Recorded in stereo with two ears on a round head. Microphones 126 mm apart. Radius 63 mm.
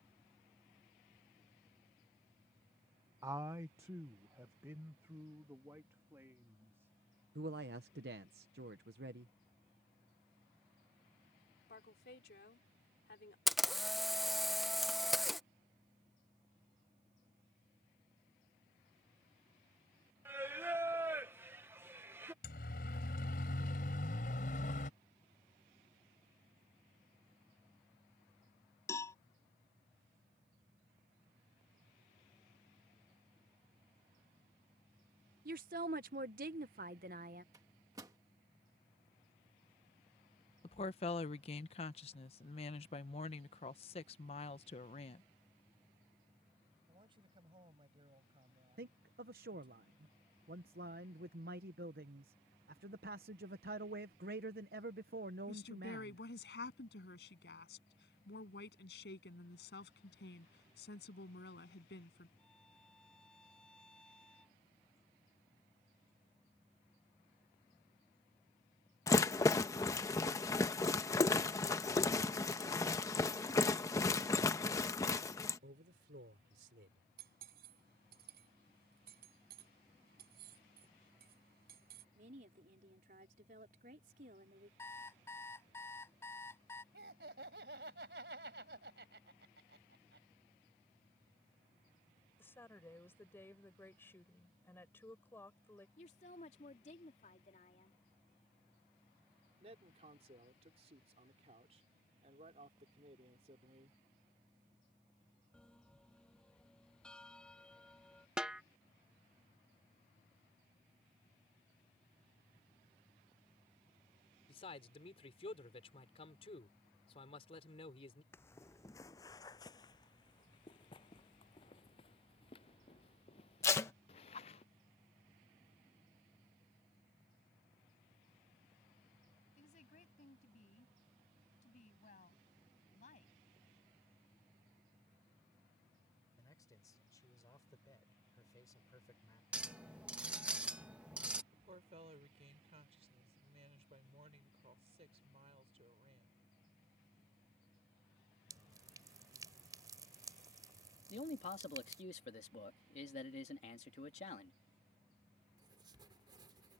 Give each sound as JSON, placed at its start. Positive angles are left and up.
{"t": 3.2, "sound": "a man speaking", "side_deg": -20}
{"t": 7.3, "sound": "a woman speaking", "side_deg": -85}
{"t": 11.7, "sound": "a woman speaking", "side_deg": 75}
{"t": 13.5, "sound": "a camera shutter", "side_deg": 0}
{"t": 20.2, "sound": "singing", "side_deg": -15}
{"t": 22.4, "sound": "a siren", "side_deg": 70}
{"t": 28.9, "sound": "a cowbell", "side_deg": 20}
{"t": 35.5, "sound": "a woman speaking", "side_deg": -65}
{"t": 37.5, "sound": "a microwave", "side_deg": -25}
{"t": 40.6, "sound": "a woman speaking", "side_deg": 40}
{"t": 46.9, "sound": "a man speaking", "side_deg": -35}
{"t": 48.8, "sound": "a man speaking", "side_deg": -75}
{"t": 55.5, "sound": "a woman speaking", "side_deg": 85}
{"t": 62.4, "sound": "a violin", "side_deg": 5}
{"t": 69.1, "sound": "a rattle", "side_deg": 25}
{"t": 75.6, "sound": "a man speaking", "side_deg": -85}
{"t": 77.2, "sound": "cutlery clinking", "side_deg": -80}
{"t": 82.2, "sound": "a woman speaking", "side_deg": -60}
{"t": 84.8, "sound": "an alarm clock", "side_deg": 15}
{"t": 86.9, "sound": "laughter", "side_deg": -90}
{"t": 92.4, "sound": "a woman speaking", "side_deg": 15}
{"t": 96.0, "sound": "a woman speaking", "side_deg": 50}
{"t": 99.6, "sound": "a man speaking", "side_deg": -45}
{"t": 105.5, "sound": "a bell", "side_deg": 5}
{"t": 108.4, "sound": "a snare drum", "side_deg": -5}
{"t": 114.5, "sound": "a man speaking", "side_deg": 45}
{"t": 118.3, "sound": "footsteps", "side_deg": 15}
{"t": 123.6, "sound": "tape being pulled", "side_deg": 20}
{"t": 129.6, "sound": "a woman speaking", "side_deg": 55}
{"t": 136.4, "sound": "a man speaking", "side_deg": 25}
{"t": 139.5, "sound": "a clink", "side_deg": -10}
{"t": 141.5, "sound": "a woman speaking", "side_deg": -45}
{"t": 148.5, "sound": "dripping", "side_deg": -25}
{"t": 151.1, "sound": "a man speaking", "side_deg": 50}
{"t": 155.6, "sound": "writing", "side_deg": -30}